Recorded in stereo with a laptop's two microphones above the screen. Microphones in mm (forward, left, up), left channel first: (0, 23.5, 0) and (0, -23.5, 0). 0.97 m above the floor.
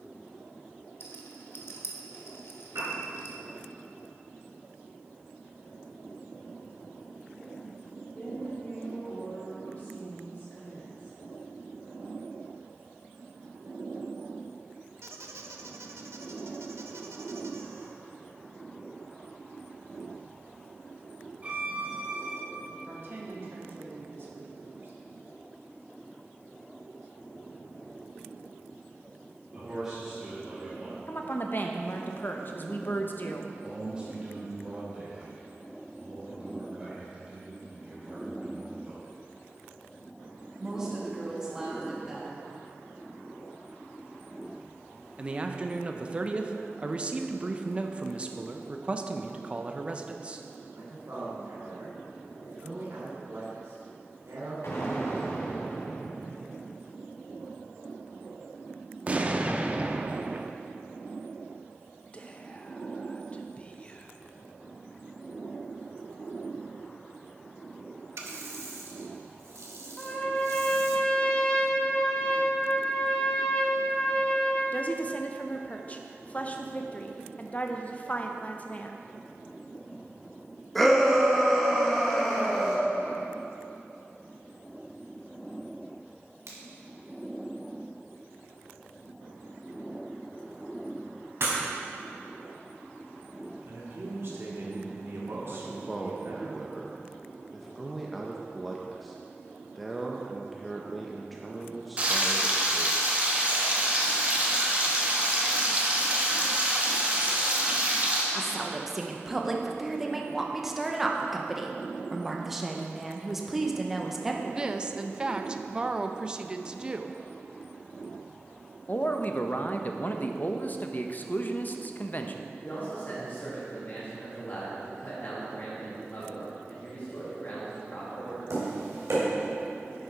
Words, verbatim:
On the bank and learn to perch, as we birds do. Most of the girls laughed at that. In the afternoon of the thirtieth, I received a brief note from Miss Fuller requesting me to call at her residence. Josie descended from her perch, flushed with victory, and darted a defiant glance at Anne. I seldom sing in public for fear they might want me to start an opera company, remarked the shaggy man, who was pleased to know his nephew. This, in fact, Varro proceeded to do. Or we've arrived at one of the oldest of the exclusionists' convention. He also said to search for the advancement of the ladder to cut down the rampant logo, and he restored the grounds in proper order.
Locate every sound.
1.0 s a rattle: 65° left (ahead or behind), 1.1 m
2.8 s a piano: 70° right (ahead or behind), 3 m
8.1 s a woman speaking: 35° left (ahead or behind), 2 m
15.0 s a squeak: 65° right (ahead or behind), 0.7 m
21.4 s a violin: 30° right (ahead or behind), 1.9 m
22.8 s a woman speaking: 50° right (ahead or behind), 1.5 m
29.5 s a man speaking: 15° right (ahead or behind), 3 m
31.1 s a woman speaking: 45° left (ahead or behind), 0.9 m
33.6 s a man speaking: 20° right (ahead or behind), 3.5 m
40.6 s a woman speaking: 10° right (ahead or behind), 1.6 m
45.2 s a man speaking: 25° right (ahead or behind), 0.5 m
50.8 s a man speaking: 85° right, 2.5 m
54.6 s an explosion: 70° left (ahead or behind), 2.5 m
59.1 s an explosion: 30° right (ahead or behind), 0.6 m
62.1 s whispering: 25° left (ahead or behind), 0.6 m
68.2 s a running tap: 80° right, 1.1 m
70.0 s a trumpet: 25° left (ahead or behind), 0.8 m
74.7 s a woman speaking: 30° left (ahead or behind), 0.6 m
80.8 s a shout: 5° left (ahead or behind), 1.5 m
86.5 s a finger snap: 75° right (ahead or behind), 1.6 m
91.4 s breaking glass: 65° right (ahead or behind), 3 m
93.7 s a man speaking: 55° right (ahead or behind), 2.0 m
95.5 s a man speaking: centre (ahead or behind), 0.5 m
102.0 s frying: 30° right (ahead or behind), 1.2 m
108.3 s a woman speaking: 5° right (ahead or behind), 0.8 m
114.5 s a woman speaking: 20° right (ahead or behind), 0.6 m
118.9 s a man speaking: 40° left (ahead or behind), 0.5 m
122.6 s a man speaking: 40° left (ahead or behind), 2 m
128.5 s tapping: 80° right, 3 m